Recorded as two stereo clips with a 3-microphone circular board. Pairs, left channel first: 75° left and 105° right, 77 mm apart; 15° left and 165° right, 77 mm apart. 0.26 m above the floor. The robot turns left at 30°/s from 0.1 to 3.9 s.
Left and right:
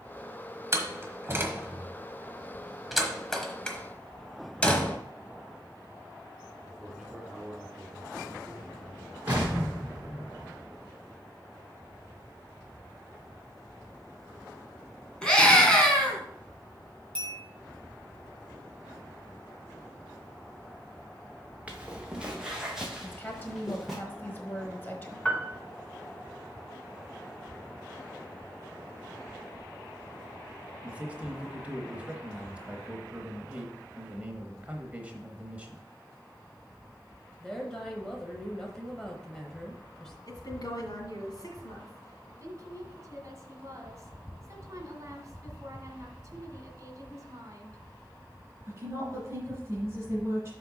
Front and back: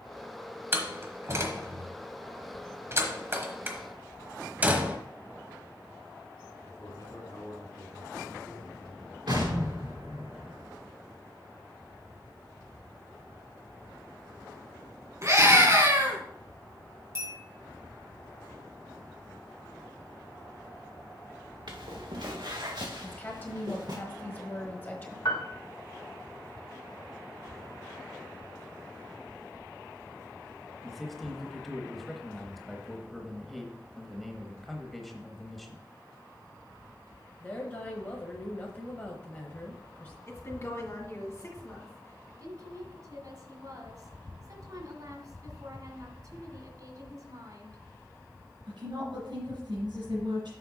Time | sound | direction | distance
0.7 | a door slam | 125° right | 1.1 m
6.6 | a man speaking | 10° right | 2.5 m
9.3 | an explosion | 170° right | 4 m
15.2 | a scream | 150° left | 2.5 m
17.1 | a bell | 145° left | 3 m
21.7 | footsteps | straight behind | 1.5 m
23.0 | a woman speaking | 45° left | 1.3 m
25.2 | a piano | straight ahead | 1.1 m
30.8 | a man speaking | 70° right | 1.0 m
37.4 | a woman speaking | straight ahead | 1.0 m
40.3 | a woman speaking | 60° left | 1.7 m
42.4 | a woman speaking | 140° right | 1.7 m
48.7 | a woman speaking | 160° right | 3.5 m